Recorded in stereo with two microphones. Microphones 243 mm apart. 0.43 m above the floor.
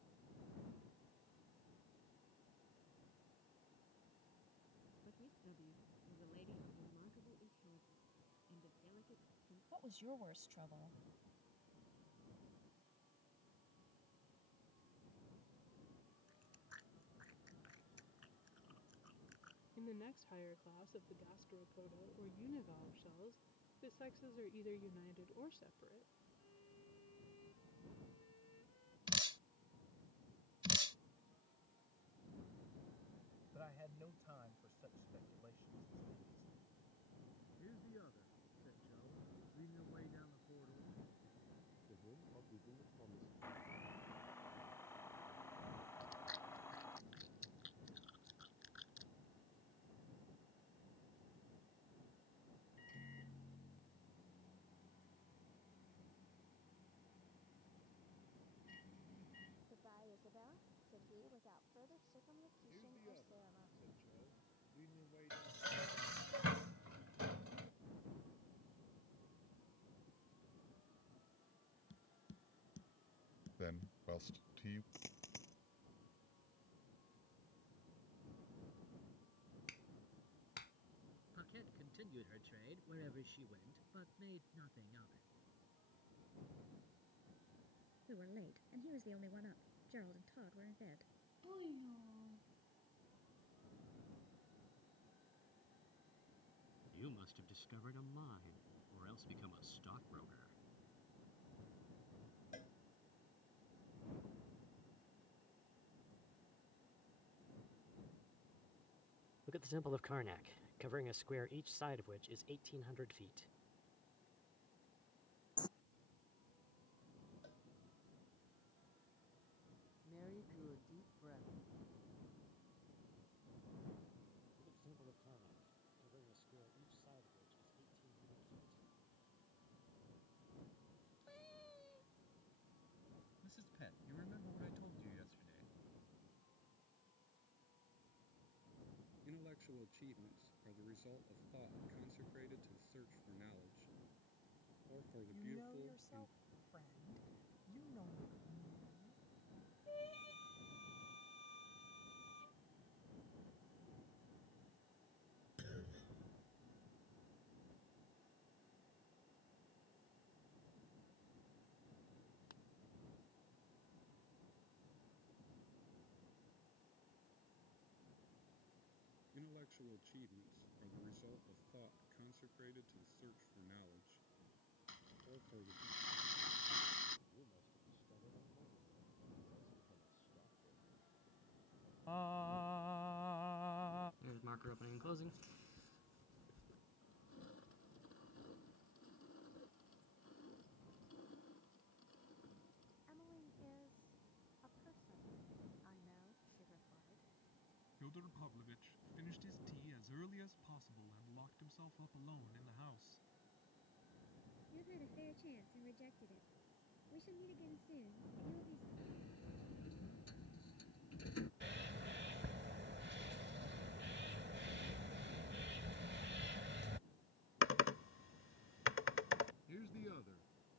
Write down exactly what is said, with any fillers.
But Miss W was a lady of remarkable intelligence and of delicate... What was your worst trouble? In the next higher class of the Gastropoda or univalve shells, the sexes are either united or separate. But I had no time for such speculations as these. Here's the other, said Joe, leading the way down the corridor. To whom are giving the promise. Goodbye, Isabella, said he without further circumlocution or other, ceremony. Said Joe, leading the way down. Then, whilst tea... Paquette continued her trade wherever she went, but made nothing of it. We were late, and he was the only one up. Gerald and Todd were in bed. Oh, no. You must have discovered a mine, or else become a stockbroker. Look at the Temple of Karnak, covering a square each side of which is eighteen hundred feet. Mary drew a deep breath. Look at the Temple of Karnak, covering a square each side of which is eighteen hundred feet. Missus Pett, you remember what I told you yesterday? Intellectual achievements are the result of thought consecrated to the search for knowledge, or for the you beautiful... You know yourself, friend. You know me. Intellectual achievements are the result of thought consecrated to the search for knowledge, or for the... You must have discovered a mine, or else become a stockbroker. Ah. There's marker opening and closing. Emily is a person, I know, she replied. Fyodor Pavlovich finished his tea as early as possible and locked himself up alone in the house. You had a fair chance and rejected it. We shall meet again soon, and you will be... Here's the other,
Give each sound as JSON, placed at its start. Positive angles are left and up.
{"t": 5.0, "sound": "a woman speaking", "side_deg": 35}
{"t": 9.7, "sound": "a woman speaking", "side_deg": -30}
{"t": 16.3, "sound": "chewing", "side_deg": -80}
{"t": 19.8, "sound": "a woman speaking", "side_deg": 35}
{"t": 26.4, "sound": "a violin", "side_deg": 75}
{"t": 29.1, "sound": "dripping", "side_deg": -20}
{"t": 33.5, "sound": "a man speaking", "side_deg": -10}
{"t": 37.6, "sound": "a man speaking", "side_deg": 75}
{"t": 41.9, "sound": "a man speaking", "side_deg": 15}
{"t": 43.4, "sound": "a blender", "side_deg": 10}
{"t": 46.0, "sound": "chewing", "side_deg": 60}
{"t": 52.8, "sound": "a microwave", "side_deg": 35}
{"t": 59.7, "sound": "a woman speaking", "side_deg": -15}
{"t": 62.7, "sound": "a man speaking", "side_deg": 35}
{"t": 65.3, "sound": "dishes clattering", "side_deg": -65}
{"t": 71.9, "sound": "tapping", "side_deg": 50}
{"t": 73.6, "sound": "a man speaking", "side_deg": 45}
{"t": 74.9, "sound": "a dropped coin", "side_deg": 10}
{"t": 79.7, "sound": "a clap", "side_deg": 45}
{"t": 81.3, "sound": "a man speaking", "side_deg": -50}
{"t": 88.1, "sound": "a woman speaking", "side_deg": -60}
{"t": 91.4, "sound": "a child speaking", "side_deg": -20}
{"t": 96.9, "sound": "a man speaking", "side_deg": 75}
{"t": 102.5, "sound": "a cowbell", "side_deg": 35}
{"t": 109.5, "sound": "a man speaking", "side_deg": -5}
{"t": 115.6, "sound": "a bird", "side_deg": 20}
{"t": 117.4, "sound": "a cowbell", "side_deg": 50}
{"t": 120.0, "sound": "a woman speaking", "side_deg": 5}
{"t": 124.6, "sound": "a man speaking", "side_deg": -20}
{"t": 131.0, "sound": "a cat meowing", "side_deg": 0}
{"t": 133.4, "sound": "a man speaking", "side_deg": 55}
{"t": 139.2, "sound": "a man speaking", "side_deg": -50}
{"t": 145.3, "sound": "a woman speaking", "side_deg": 15}
{"t": 149.9, "sound": "a flute", "side_deg": 25}
{"t": 155.6, "sound": "a clunk", "side_deg": -70}
{"t": 162.5, "sound": "crushing", "side_deg": 40}
{"t": 169.3, "sound": "a man speaking", "side_deg": -40}
{"t": 174.9, "sound": "crumpling", "side_deg": 60}
{"t": 177.3, "sound": "a man speaking", "side_deg": 30}
{"t": 182.1, "sound": "singing", "side_deg": 10}
{"t": 184.2, "sound": "writing", "side_deg": 75}
{"t": 187.0, "sound": "crushing", "side_deg": 65}
{"t": 193.1, "sound": "a woman speaking", "side_deg": 5}
{"t": 198.0, "sound": "a man speaking", "side_deg": 65}
{"t": 204.7, "sound": "a woman speaking", "side_deg": 45}
{"t": 209.0, "sound": "a sliding door", "side_deg": 80}
{"t": 211.6, "sound": "a bird", "side_deg": -45}
{"t": 217.6, "sound": "typing on a keyboard", "side_deg": 60}
{"t": 219.7, "sound": "a man speaking", "side_deg": 45}